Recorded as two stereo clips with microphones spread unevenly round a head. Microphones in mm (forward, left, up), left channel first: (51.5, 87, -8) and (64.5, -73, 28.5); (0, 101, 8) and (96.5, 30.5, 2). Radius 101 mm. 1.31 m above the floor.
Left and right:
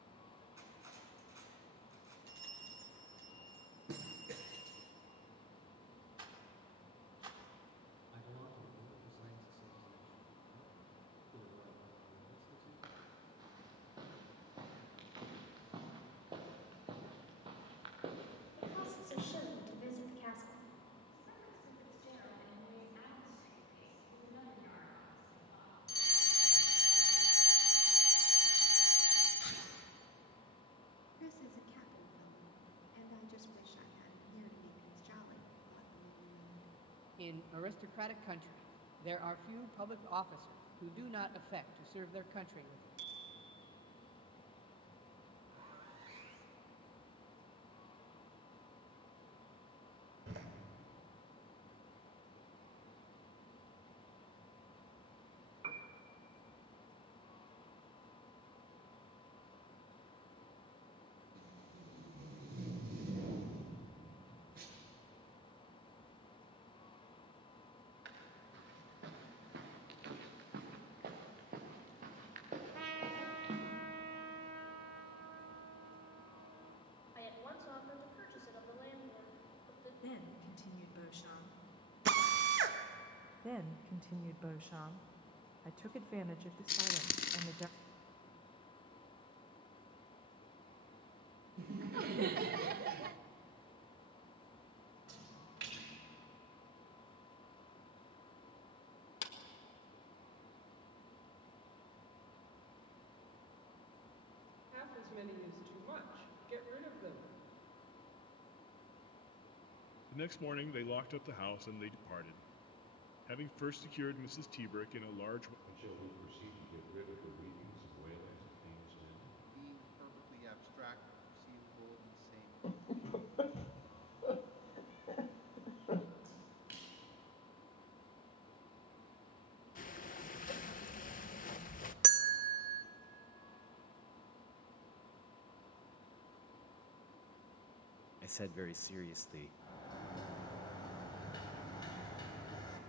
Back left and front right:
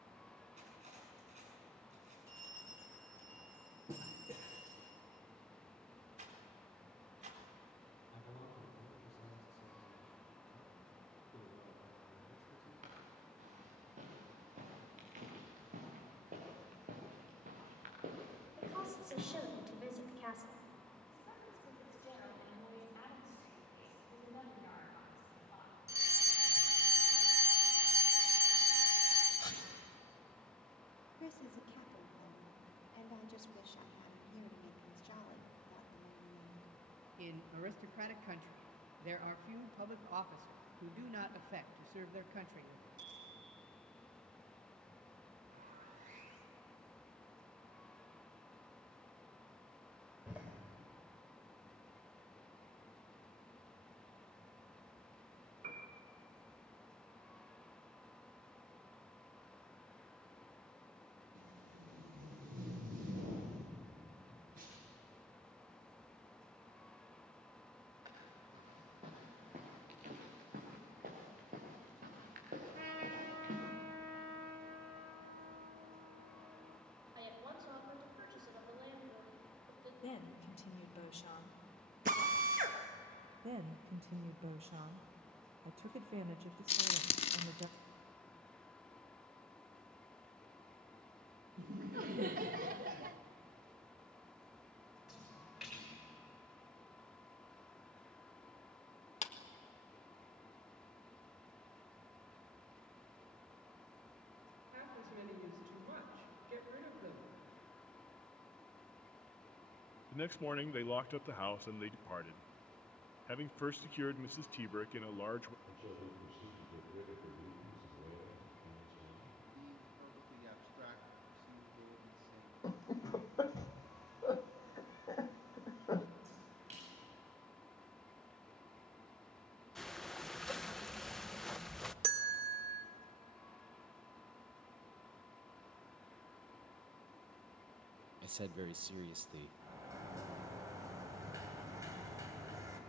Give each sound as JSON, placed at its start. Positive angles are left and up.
{"t": 0.6, "sound": "cutlery clinking", "azimuth_deg": -15, "distance_m": 7.5}
{"t": 2.3, "sound": "a bell", "azimuth_deg": -115, "distance_m": 5.5}
{"t": 6.2, "sound": "a rattle", "azimuth_deg": -25, "distance_m": 3.5}
{"t": 8.1, "sound": "a man speaking", "azimuth_deg": -155, "distance_m": 4.5}
{"t": 12.8, "sound": "footsteps", "azimuth_deg": -20, "distance_m": 8.5}
{"t": 18.6, "sound": "a woman speaking", "azimuth_deg": 50, "distance_m": 7.0}
{"t": 21.1, "sound": "a woman speaking", "azimuth_deg": 80, "distance_m": 8.5}
{"t": 25.9, "sound": "a fire alarm", "azimuth_deg": 30, "distance_m": 6.0}
{"t": 29.4, "sound": "tearing paper", "azimuth_deg": 85, "distance_m": 7.0}
{"t": 31.2, "sound": "a woman speaking", "azimuth_deg": 100, "distance_m": 3.0}
{"t": 37.2, "sound": "a man speaking", "azimuth_deg": -25, "distance_m": 1.2}
{"t": 43.0, "sound": "a bicycle bell", "azimuth_deg": -105, "distance_m": 6.0}
{"t": 45.5, "sound": "a zipper", "azimuth_deg": -35, "distance_m": 3.0}
{"t": 50.3, "sound": "a door slam", "azimuth_deg": -120, "distance_m": 3.0}
{"t": 55.6, "sound": "a piano", "azimuth_deg": -55, "distance_m": 2.5}
{"t": 61.4, "sound": "tape being pulled", "azimuth_deg": -60, "distance_m": 9.5}
{"t": 68.0, "sound": "footsteps", "azimuth_deg": -110, "distance_m": 6.0}
{"t": 72.7, "sound": "a trumpet", "azimuth_deg": -65, "distance_m": 3.5}
{"t": 77.2, "sound": "a woman speaking", "azimuth_deg": 20, "distance_m": 5.5}
{"t": 80.0, "sound": "a woman speaking", "azimuth_deg": 110, "distance_m": 2.5}
{"t": 82.0, "sound": "a drill", "azimuth_deg": -80, "distance_m": 1.6}
{"t": 83.4, "sound": "a woman speaking", "azimuth_deg": 0, "distance_m": 1.0}
{"t": 86.7, "sound": "a crack", "azimuth_deg": 140, "distance_m": 1.1}
{"t": 91.6, "sound": "laughter", "azimuth_deg": -65, "distance_m": 1.1}
{"t": 95.1, "sound": "a splash", "azimuth_deg": -125, "distance_m": 6.5}
{"t": 99.2, "sound": "a clap", "azimuth_deg": 120, "distance_m": 1.7}
{"t": 104.7, "sound": "a woman speaking", "azimuth_deg": -45, "distance_m": 4.5}
{"t": 110.1, "sound": "a man speaking", "azimuth_deg": 70, "distance_m": 0.6}
{"t": 115.7, "sound": "a man speaking", "azimuth_deg": -90, "distance_m": 3.5}
{"t": 119.5, "sound": "a man speaking", "azimuth_deg": -65, "distance_m": 1.9}
{"t": 122.6, "sound": "laughter", "azimuth_deg": 90, "distance_m": 0.7}
{"t": 126.2, "sound": "a splash", "azimuth_deg": -10, "distance_m": 9.5}
{"t": 129.8, "sound": "breathing", "azimuth_deg": 55, "distance_m": 1.0}
{"t": 132.0, "sound": "a bell", "azimuth_deg": -85, "distance_m": 0.7}
{"t": 138.2, "sound": "a man speaking", "azimuth_deg": 10, "distance_m": 0.5}
{"t": 139.6, "sound": "a sliding door", "azimuth_deg": 25, "distance_m": 4.5}